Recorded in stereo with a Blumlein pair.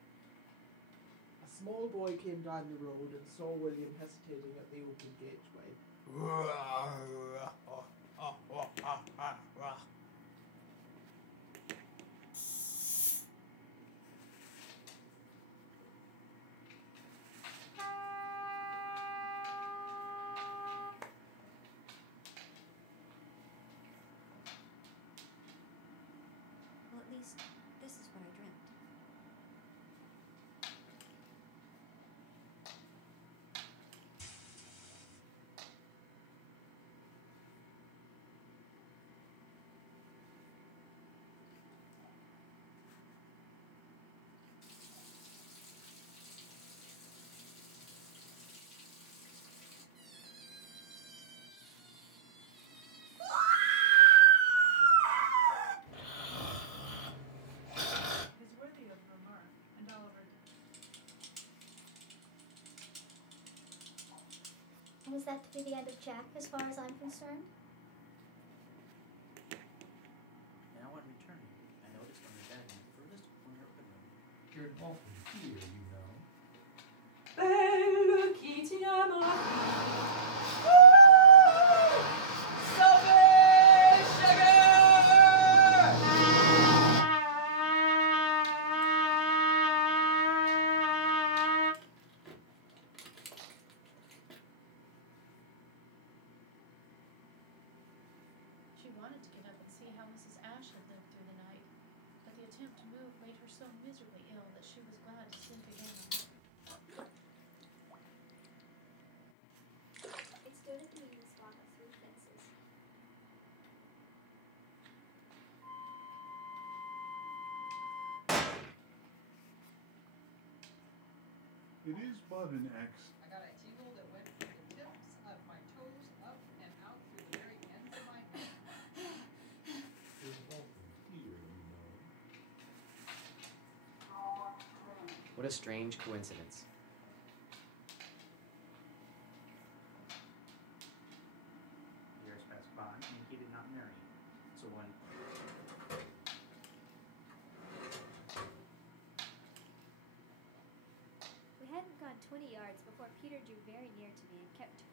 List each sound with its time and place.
1.4 s a woman speaking: 35° right, 1.2 m; by 5.8 s 55° left, 1.9 m
6.1 s laughter: 35° left, 0.6 m
12.3 s a hiss: 65° left, 0.7 m
17.8 s a trumpet: 20° left, 1.3 m
21.0 s a clap: 15° right, 0.7 m
26.9 s a woman speaking: 30° left, 0.9 m
34.2 s frying: 20° left, 2.5 m
44.6 s a running tap: 25° left, 1.5 m
50.0 s a squeak: 5° right, 0.8 m
53.2 s a scream: 50° right, 1.0 m
55.9 s snoring: 15° left, 2.0 m
58.4 s a woman speaking: 55° right, 1.1 m
60.5 s typing on a keyboard: 5° right, 1.5 m
65.1 s a woman speaking: 20° right, 1.2 m
70.7 s a man speaking: 10° left, 1.2 m
74.5 s a man speaking: 15° left, 2 m
77.4 s dripping: 20° left, 1.8 m
79.2 s a shout: 35° left, 1.5 m
86.0 s a trumpet: 15° left, 2.5 m
91.8 s keys jangling: straight ahead, 1.1 m
98.8 s a woman speaking: 45° right, 1.1 m
105.3 s keys jangling: 30° left, 2 m
106.9 s a splash: 10° right, 0.5 m
110.4 s a woman speaking: 25° left, 2.5 m
115.6 s a flute: 20° right, 0.7 m
118.3 s a gunshot: straight ahead, 0.7 m
121.8 s a man speaking: 45° right, 0.7 m
123.2 s a woman speaking: 20° left, 2.5 m
127.9 s breathing: 20° left, 1.7 m
130.2 s a man speaking: 30° left, 2 m
134.0 s a sliding door: 45° left, 0.6 m
135.4 s a man speaking: 25° right, 0.8 m
142.2 s a man speaking: 45° left, 2.5 m
145.0 s a drawer: 45° left, 2 m
151.6 s a woman speaking: 25° right, 0.9 m